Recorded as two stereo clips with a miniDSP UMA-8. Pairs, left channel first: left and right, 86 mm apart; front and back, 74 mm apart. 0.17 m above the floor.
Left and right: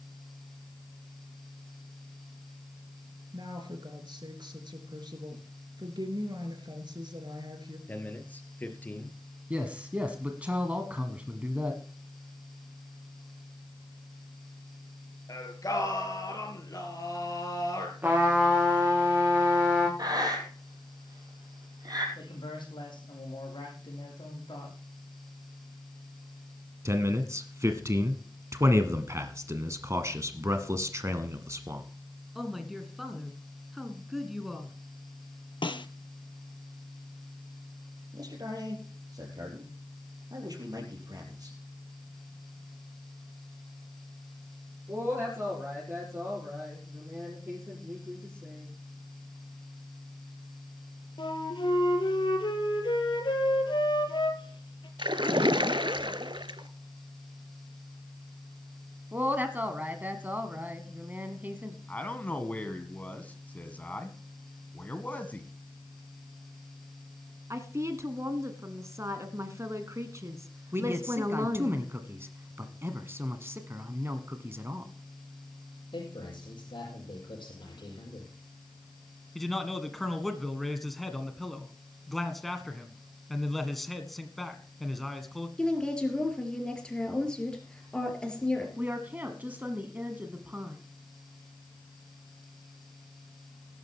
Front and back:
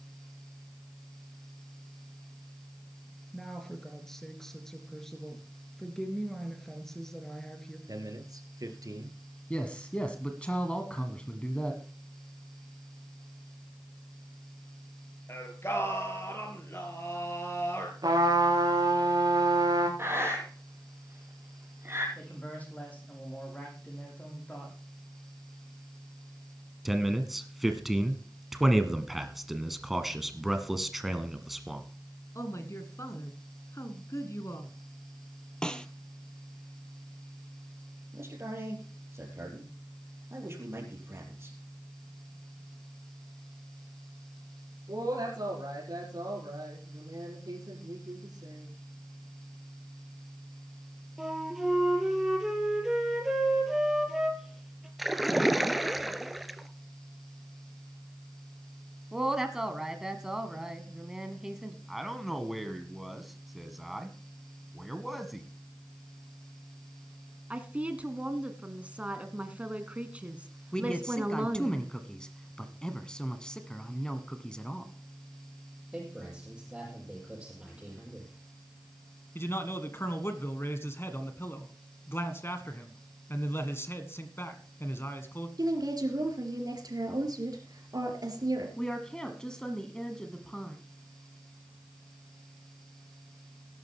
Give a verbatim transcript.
Now, for God's sake, said Sir Percival, forgive me mine offences that I have here. Ten minutes? Fifteen? Yes, yes, but child, all congressmen do that. Oh God, I'm Lord. They conversed less and were more wrapped in their own thoughts. Ten minutes? Fifteen? Twenty of them passed in this cautious, breathless trailing of the swamp. Oh, my dear father, how good you are. Mister Darnay, said Carton, I wish we might be friends. Oh, that's all right, that's all right. No man in peace has weakly to say. Oh, that's all right, that's all right. The man hastened. I don't know where he was, says I. Where was he? I feared to wander from the sight of my fellow creatures. We get sick on too many cookies, but ever so much sicker on no cookies at all. Take, for instance, that of the eclipse of nineteen hundred. He did not know that Colonel Woodville raised his head on the pillow, glanced after him, and then let his head sink back and his eyes close. He'll engage a room for you next to our own suit, or as near... We are camped just on the edge of the pine.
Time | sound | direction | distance
3.3 | a woman speaking | 85° right | 3 m
7.9 | a man speaking | 160° left | 2.5 m
9.5 | a man speaking | 45° right | 1.3 m
15.3 | singing | 50° left | 2.5 m
18.0 | a trumpet | 160° right | 4 m
20.0 | breathing | 125° right | 6 m
22.1 | a man speaking | 70° left | 6 m
26.9 | a man speaking | 95° right | 1.2 m
32.4 | a man speaking | 5° right | 1.6 m
35.6 | a snare drum | 80° left | 0.8 m
38.1 | a man speaking | 130° right | 4 m
44.9 | a woman speaking | 150° right | 5.5 m
51.2 | a flute | 95° left | 2 m
55.0 | a splash | 90° right | 0.6 m
59.1 | a woman speaking | 110° right | 1.2 m
61.9 | a man speaking | 90° left | 1.4 m
67.5 | a woman speaking | 120° right | 1.4 m
70.7 | a man speaking | 70° right | 1.3 m
75.9 | a man speaking | 100° left | 5.5 m
79.3 | a man speaking | 5° left | 1.5 m
85.6 | a woman speaking | 170° left | 4 m
88.8 | a woman speaking | 65° right | 1.3 m